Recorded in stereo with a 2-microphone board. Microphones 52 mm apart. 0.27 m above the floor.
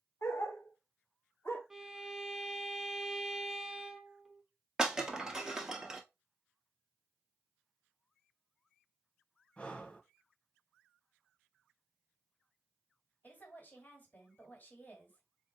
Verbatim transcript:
It isn't what she has been, but what she is.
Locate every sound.
0.2 s a dog barking: 60° left (ahead or behind), 1.2 m; by 1.6 s 50° left (ahead or behind), 1.6 m
1.7 s a violin: 5° right (ahead or behind), 0.8 m
4.8 s breaking glass: 15° right (ahead or behind), 1.1 m
9.6 s breathing: 20° left (ahead or behind), 0.8 m
13.2 s a woman speaking: 35° left (ahead or behind), 1.9 m